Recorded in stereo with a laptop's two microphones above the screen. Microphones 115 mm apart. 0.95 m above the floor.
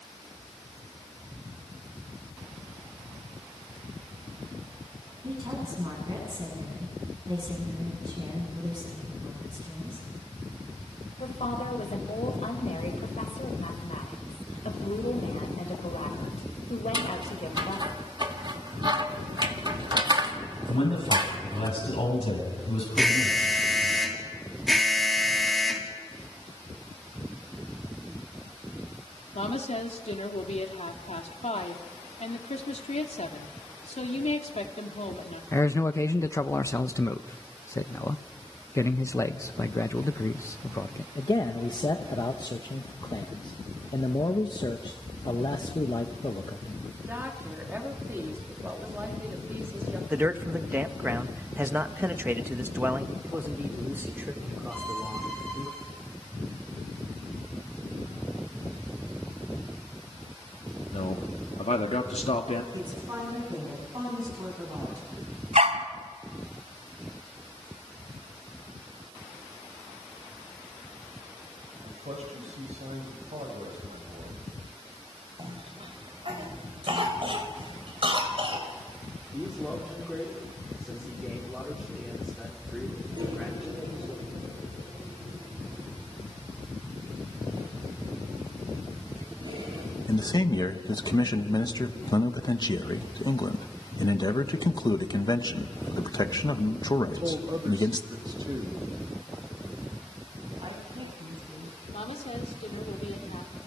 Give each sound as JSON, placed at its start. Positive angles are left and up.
{"t": 5.2, "sound": "a woman speaking", "side_deg": -40, "distance_m": 9.0}
{"t": 11.2, "sound": "a woman speaking", "side_deg": 70, "distance_m": 4.5}
{"t": 16.9, "sound": "scissors", "side_deg": -40, "distance_m": 2.0}
{"t": 20.7, "sound": "a man speaking", "side_deg": 60, "distance_m": 8.5}
{"t": 23.0, "sound": "an alarm", "side_deg": 0, "distance_m": 3.0}
{"t": 29.4, "sound": "a woman speaking", "side_deg": 70, "distance_m": 2.5}
{"t": 35.5, "sound": "a man speaking", "side_deg": 25, "distance_m": 0.8}
{"t": 41.1, "sound": "a man speaking", "side_deg": 40, "distance_m": 0.9}
{"t": 47.0, "sound": "a woman speaking", "side_deg": -20, "distance_m": 2.5}
{"t": 50.1, "sound": "a man speaking", "side_deg": -20, "distance_m": 0.8}
{"t": 53.2, "sound": "a man speaking", "side_deg": -20, "distance_m": 2.5}
{"t": 54.7, "sound": "a violin", "side_deg": 5, "distance_m": 4.5}
{"t": 60.9, "sound": "a man speaking", "side_deg": 70, "distance_m": 1.7}
{"t": 62.7, "sound": "a woman speaking", "side_deg": -35, "distance_m": 8.5}
{"t": 65.5, "sound": "a dog barking", "side_deg": -70, "distance_m": 1.7}
{"t": 71.8, "sound": "a man speaking", "side_deg": -80, "distance_m": 6.0}
{"t": 75.4, "sound": "a cough", "side_deg": -50, "distance_m": 5.0}
{"t": 79.3, "sound": "a man speaking", "side_deg": -5, "distance_m": 2.5}
{"t": 83.1, "sound": "cutlery clinking", "side_deg": -45, "distance_m": 10.0}
{"t": 90.1, "sound": "a man speaking", "side_deg": 35, "distance_m": 1.1}
{"t": 97.0, "sound": "a man speaking", "side_deg": -35, "distance_m": 1.7}
{"t": 100.6, "sound": "a woman speaking", "side_deg": -45, "distance_m": 8.0}
{"t": 101.9, "sound": "a woman speaking", "side_deg": 65, "distance_m": 2.5}